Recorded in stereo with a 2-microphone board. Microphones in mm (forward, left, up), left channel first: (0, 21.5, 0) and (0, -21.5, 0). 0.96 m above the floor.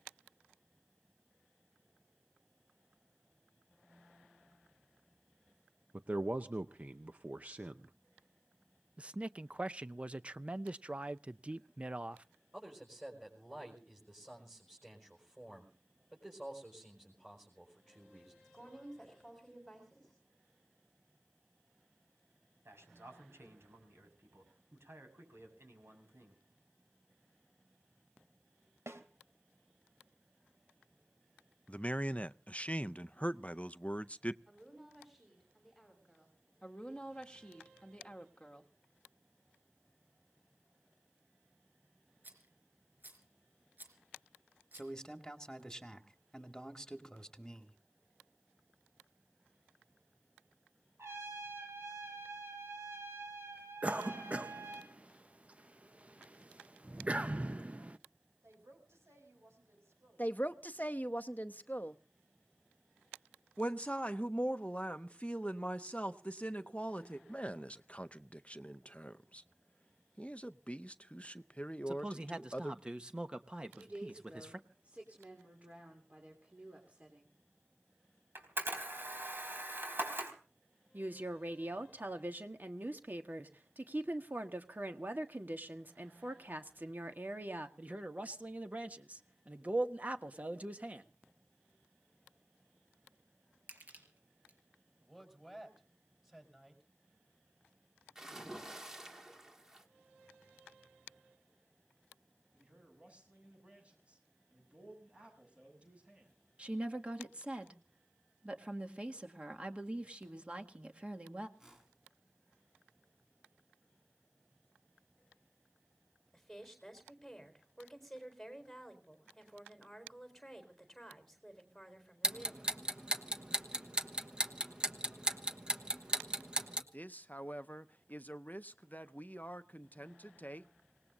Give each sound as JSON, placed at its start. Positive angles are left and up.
{"t": 5.9, "sound": "a man speaking", "side_deg": -35, "distance_m": 0.7}
{"t": 9.0, "sound": "a man speaking", "side_deg": -25, "distance_m": 0.5}
{"t": 12.5, "sound": "a man speaking", "side_deg": -10, "distance_m": 5.0}
{"t": 18.4, "sound": "a woman speaking", "side_deg": 5, "distance_m": 6.0}
{"t": 22.6, "sound": "a man speaking", "side_deg": -70, "distance_m": 5.5}
{"t": 28.9, "sound": "a snare drum", "side_deg": -85, "distance_m": 3.0}
{"t": 31.7, "sound": "a man speaking", "side_deg": 30, "distance_m": 0.5}
{"t": 34.5, "sound": "a woman speaking", "side_deg": 0, "distance_m": 7.0}
{"t": 36.6, "sound": "a woman speaking", "side_deg": 20, "distance_m": 1.9}
{"t": 42.2, "sound": "a rattle", "side_deg": -40, "distance_m": 4.0}
{"t": 44.7, "sound": "a man speaking", "side_deg": 15, "distance_m": 2.0}
{"t": 51.0, "sound": "a trumpet", "side_deg": -65, "distance_m": 5.5}
{"t": 53.8, "sound": "a cough", "side_deg": -30, "distance_m": 0.7}
{"t": 58.4, "sound": "a woman speaking", "side_deg": -75, "distance_m": 6.0}
{"t": 60.2, "sound": "a woman speaking", "side_deg": 40, "distance_m": 0.8}
{"t": 63.6, "sound": "a woman speaking", "side_deg": 30, "distance_m": 0.9}
{"t": 67.3, "sound": "a man speaking", "side_deg": 30, "distance_m": 0.6}
{"t": 71.9, "sound": "a man speaking", "side_deg": -20, "distance_m": 1.2}
{"t": 73.6, "sound": "a woman speaking", "side_deg": -35, "distance_m": 3.0}
{"t": 78.3, "sound": "a camera shutter", "side_deg": -50, "distance_m": 4.5}
{"t": 80.9, "sound": "a woman speaking", "side_deg": -40, "distance_m": 1.5}
{"t": 87.8, "sound": "a man speaking", "side_deg": -35, "distance_m": 1.4}
{"t": 93.7, "sound": "crushing", "side_deg": -40, "distance_m": 4.5}
{"t": 95.0, "sound": "a man speaking", "side_deg": -10, "distance_m": 5.0}
{"t": 98.2, "sound": "a splash", "side_deg": -10, "distance_m": 1.9}
{"t": 102.5, "sound": "a man speaking", "side_deg": -25, "distance_m": 8.0}
{"t": 106.6, "sound": "a woman speaking", "side_deg": -30, "distance_m": 2.0}
{"t": 111.6, "sound": "a whoosh", "side_deg": -10, "distance_m": 4.5}
{"t": 116.3, "sound": "a woman speaking", "side_deg": 10, "distance_m": 4.0}
{"t": 122.2, "sound": "ticking", "side_deg": -20, "distance_m": 1.2}
{"t": 126.9, "sound": "a man speaking", "side_deg": 40, "distance_m": 0.7}